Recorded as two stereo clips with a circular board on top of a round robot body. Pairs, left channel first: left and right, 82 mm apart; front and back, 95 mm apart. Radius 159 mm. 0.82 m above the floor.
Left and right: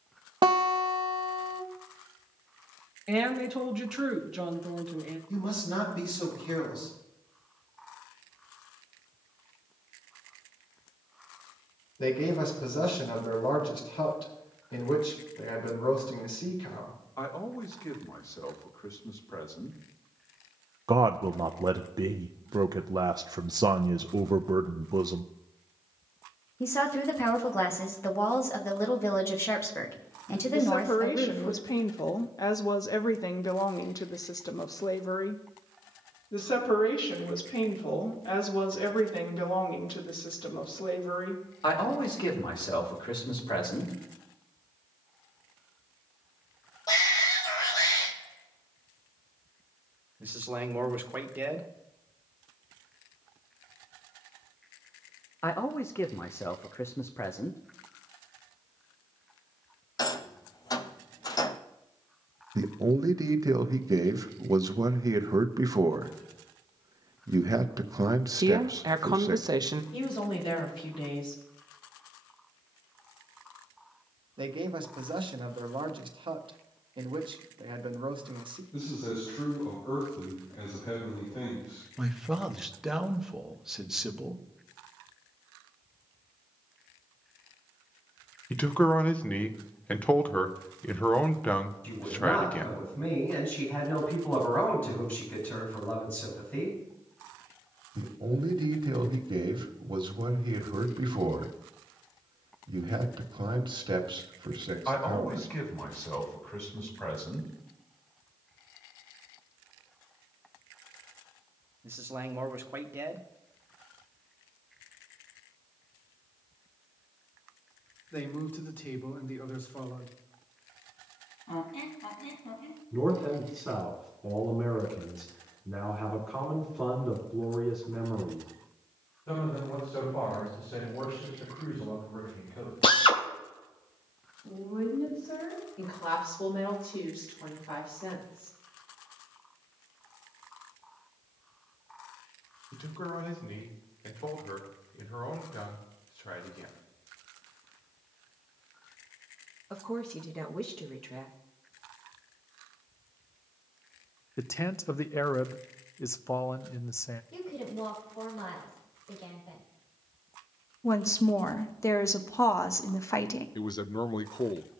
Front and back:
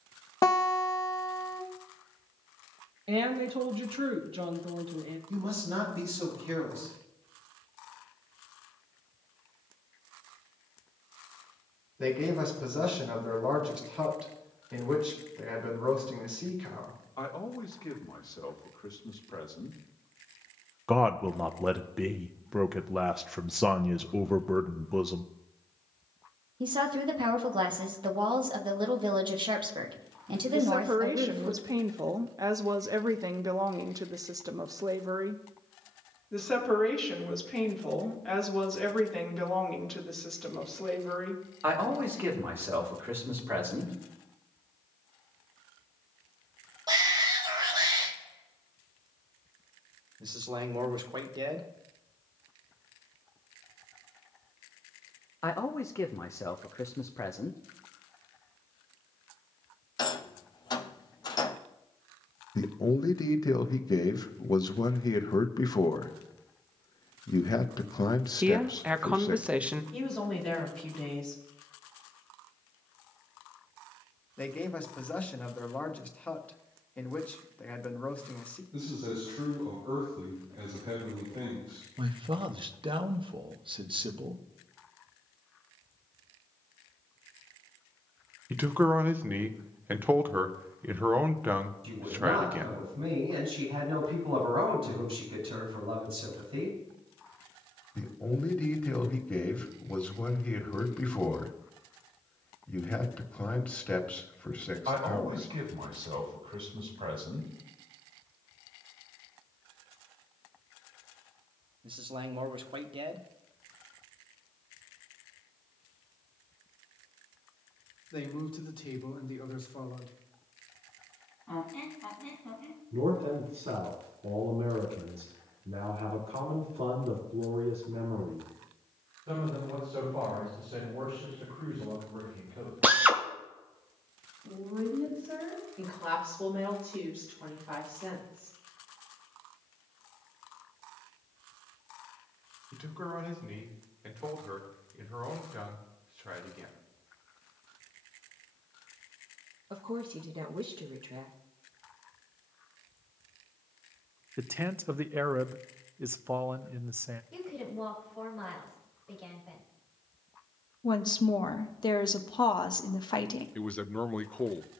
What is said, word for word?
And they told you true, John Thornton. And you must not be so careless. They gave us possession of their largest hut, in which they had been roasting a sea cow. I always give myself a Christmas present. God will not let it be, broke at last from Sonia's overburdened bosom. He saw through the powerful glasses the walls of the little village of Sharpsburg, and to the, the north the separation was painful, as was everything belonging to the system of slavery. The separation was painful, as was everything belonging to the system of slavery. I always give myself a Christmas present. Missus Langmore was quite dead. I always give myself a Christmas present. The only detail he gave was one he had heard before. You had to climb steps. Here, our conversation. He was only there a few days. They gave us possession of their largest hut, in which they had been roasting a sea. This is as true of earthly as of heavenly things. My father's downfall, said Sybil. He took her on his knee and told her, in her own tongue, to try it again. With me, and she had no people of her own to whom she could turn for love and sympathy. The only detail he gave was one he had heard before. You had to climb steps for six I hours. I always give myself a Christmas present. Missus Langmore was quite dead. They moved to the table and the others followed. North and South, all Americans, now have a common fund of glorious memory. Some of them went so far as to send worship to Crusoe on the American coast. Wouldn't it, sir? In collapsible metal tubes, twenty-five cents. He took her on his knee and told her, in her own tongue, to try it again. Of course, you did not wish to retract. The tent of the Arab is fallen in the sand. You couldn't walk four miles, began Ben. Once more, there is a pause in the fighting. It was abnormally cold,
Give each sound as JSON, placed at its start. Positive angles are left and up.
{"t": 0.4, "sound": "a guitar", "azimuth_deg": -55, "distance_m": 0.9}
{"t": 3.1, "sound": "a woman speaking", "azimuth_deg": -175, "distance_m": 2.0}
{"t": 5.3, "sound": "a man speaking", "azimuth_deg": 120, "distance_m": 5.5}
{"t": 12.0, "sound": "a man speaking", "azimuth_deg": 100, "distance_m": 4.0}
{"t": 17.2, "sound": "a man speaking", "azimuth_deg": 45, "distance_m": 1.9}
{"t": 20.9, "sound": "a man speaking", "azimuth_deg": -95, "distance_m": 0.6}
{"t": 26.6, "sound": "a woman speaking", "azimuth_deg": 150, "distance_m": 1.6}
{"t": 30.5, "sound": "a woman speaking", "azimuth_deg": 130, "distance_m": 0.7}
{"t": 36.3, "sound": "a woman speaking", "azimuth_deg": 85, "distance_m": 2.5}
{"t": 41.6, "sound": "a man speaking", "azimuth_deg": 115, "distance_m": 2.5}
{"t": 46.9, "sound": "a shout", "azimuth_deg": 135, "distance_m": 1.7}
{"t": 50.2, "sound": "a man speaking", "azimuth_deg": -150, "distance_m": 1.5}
{"t": 55.4, "sound": "a man speaking", "azimuth_deg": 45, "distance_m": 0.7}
{"t": 60.0, "sound": "a rattle", "azimuth_deg": 45, "distance_m": 0.6}
{"t": 62.5, "sound": "a man speaking", "azimuth_deg": -45, "distance_m": 0.9}
{"t": 68.4, "sound": "a woman speaking", "azimuth_deg": -105, "distance_m": 0.8}
{"t": 69.9, "sound": "a woman speaking", "azimuth_deg": 85, "distance_m": 4.0}
{"t": 74.4, "sound": "a man speaking", "azimuth_deg": -75, "distance_m": 1.2}
{"t": 78.7, "sound": "a man speaking", "azimuth_deg": 130, "distance_m": 6.0}
{"t": 82.0, "sound": "a man speaking", "azimuth_deg": -170, "distance_m": 1.1}
{"t": 88.5, "sound": "a man speaking", "azimuth_deg": 140, "distance_m": 1.0}
{"t": 91.8, "sound": "a man speaking", "azimuth_deg": 160, "distance_m": 4.5}
{"t": 98.0, "sound": "a man speaking", "azimuth_deg": -75, "distance_m": 1.7}
{"t": 104.8, "sound": "a man speaking", "azimuth_deg": 155, "distance_m": 4.5}
{"t": 111.8, "sound": "a man speaking", "azimuth_deg": -150, "distance_m": 1.0}
{"t": 118.1, "sound": "a man speaking", "azimuth_deg": 25, "distance_m": 2.0}
{"t": 121.5, "sound": "a squeak", "azimuth_deg": 80, "distance_m": 2.0}
{"t": 122.9, "sound": "a man speaking", "azimuth_deg": -175, "distance_m": 2.0}
{"t": 129.3, "sound": "a man speaking", "azimuth_deg": 140, "distance_m": 6.5}
{"t": 132.8, "sound": "a drill", "azimuth_deg": 105, "distance_m": 1.0}
{"t": 134.4, "sound": "a woman speaking", "azimuth_deg": 110, "distance_m": 5.0}
{"t": 135.8, "sound": "a woman speaking", "azimuth_deg": 115, "distance_m": 3.0}
{"t": 142.7, "sound": "a man speaking", "azimuth_deg": 100, "distance_m": 3.0}
{"t": 149.7, "sound": "a woman speaking", "azimuth_deg": 175, "distance_m": 1.2}
{"t": 154.4, "sound": "a man speaking", "azimuth_deg": 125, "distance_m": 0.6}
{"t": 157.3, "sound": "a woman speaking", "azimuth_deg": 95, "distance_m": 5.0}
{"t": 160.8, "sound": "a woman speaking", "azimuth_deg": 40, "distance_m": 0.9}
{"t": 163.6, "sound": "a man speaking", "azimuth_deg": 75, "distance_m": 0.6}